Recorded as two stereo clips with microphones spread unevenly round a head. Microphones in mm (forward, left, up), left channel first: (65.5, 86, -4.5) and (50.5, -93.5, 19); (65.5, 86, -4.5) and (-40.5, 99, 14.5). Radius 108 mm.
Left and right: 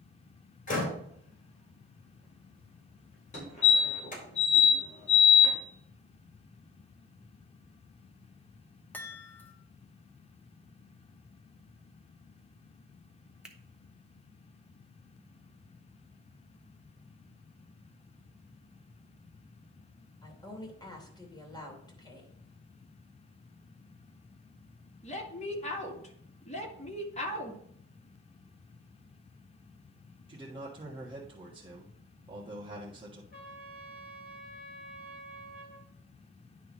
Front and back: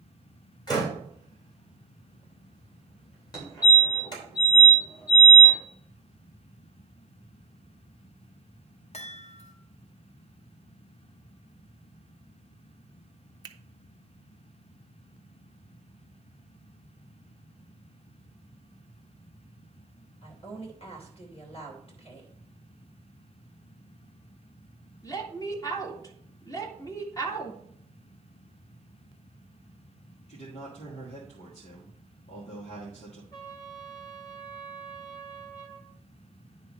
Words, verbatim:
Only asked to be allowed to pay. Let me out! Let me out! She did not turn her head towards him, although having such a...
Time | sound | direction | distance
0.7 | a door slam | 40° left | 3.5 m
3.3 | a fire alarm | 40° left | 3.5 m
8.9 | a chime | 5° left | 1.3 m
13.4 | a finger snap | 165° left | 0.7 m
20.2 | a woman speaking | 20° left | 2.5 m
25.0 | a woman speaking | 40° left | 2.0 m
30.3 | a man speaking | 30° right | 1.5 m
33.3 | a trumpet | 50° left | 2 m